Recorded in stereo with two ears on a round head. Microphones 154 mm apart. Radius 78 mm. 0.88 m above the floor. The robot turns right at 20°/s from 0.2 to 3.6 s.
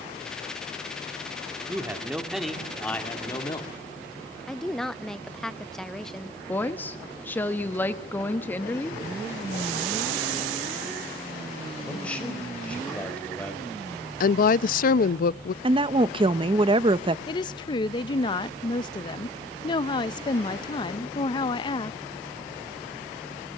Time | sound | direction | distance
1.5 | a man speaking | 20° right | 1.9 m
4.5 | a woman speaking | 5° left (ahead or behind) | 0.7 m
6.5 | a woman speaking | 10° left (ahead or behind) | 1.1 m
11.9 | a man speaking | 5° left (ahead or behind) | 5 m
14.2 | a woman speaking | 55° left (ahead or behind) | 0.5 m
15.6 | a woman speaking | 30° right (ahead or behind) | 0.7 m
17.3 | a woman speaking | 25° left (ahead or behind) | 0.6 m